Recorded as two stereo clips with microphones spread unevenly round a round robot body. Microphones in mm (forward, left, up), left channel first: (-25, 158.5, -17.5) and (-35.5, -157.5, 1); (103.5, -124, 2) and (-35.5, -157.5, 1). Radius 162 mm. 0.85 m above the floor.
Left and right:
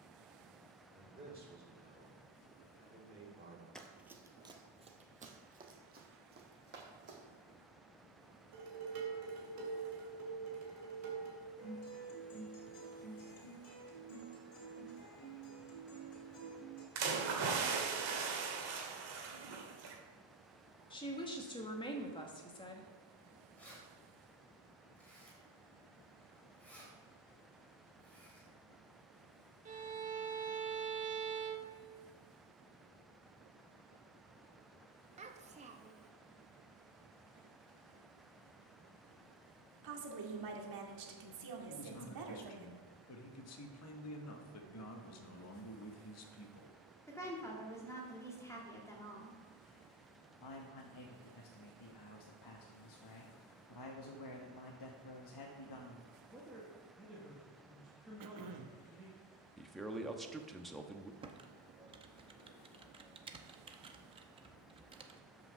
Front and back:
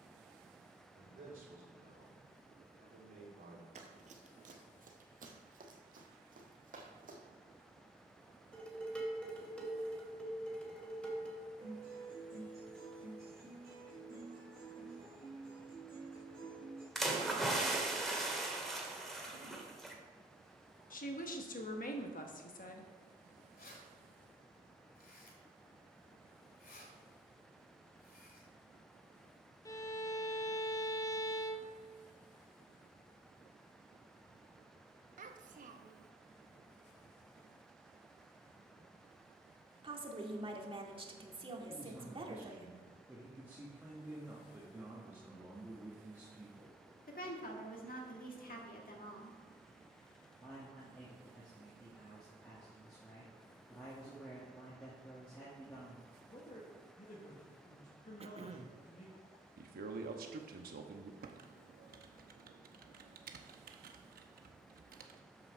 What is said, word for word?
This was the Bible. She wishes to remain with us, he said. Possibly he might have managed to conceal his sins better from him. But he could see plainly enough that God was no longer with his people. The grandfather was not the least happy of them all. Well, I did not think the person may keep my house passed this way, but I was aware that my death blows had been done. He fairly outstripped himself in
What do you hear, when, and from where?
0.9 s a man speaking: 155° right, 3 m
3.8 s running footsteps: straight behind, 1.1 m; by 7.2 s 145° right, 3 m
8.5 s dishes clattering: 70° right, 3 m
11.6 s a guitar: 130° left, 2.5 m
16.9 s a splash: 75° right, 2.5 m
20.9 s a woman speaking: 15° left, 1.0 m
23.6 s keys jangling: straight ahead, 2 m
29.6 s a violin: 40° right, 0.7 m
35.2 s a child speaking: 160° right, 0.9 m
39.8 s a woman speaking: 115° right, 2.0 m
41.7 s a man speaking: 115° left, 1.2 m
47.1 s a woman speaking: 5° left, 1.7 m
50.4 s a man speaking: 95° left, 1.1 m
56.3 s a man speaking: 5° right, 1.6 m
58.2 s throat clearing: 120° right, 0.8 m
59.6 s a man speaking: 175° left, 0.9 m
61.2 s typing on a keyboard: 165° right, 0.8 m